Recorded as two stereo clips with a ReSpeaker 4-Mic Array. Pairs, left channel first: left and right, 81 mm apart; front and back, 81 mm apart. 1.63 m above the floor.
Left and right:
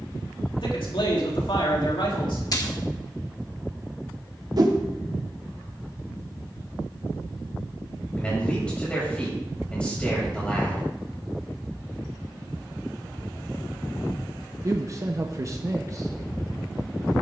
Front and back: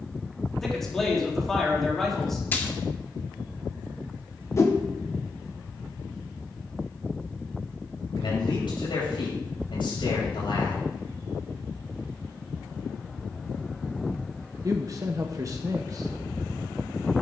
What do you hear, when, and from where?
0.6 s a man speaking: 85° left, 4 m
2.5 s a splash: 60° left, 1.8 m
4.6 s a whoosh: 55° right, 1.6 m
8.2 s a man speaking: 10° left, 7.5 m
14.6 s a man speaking: 140° right, 1.0 m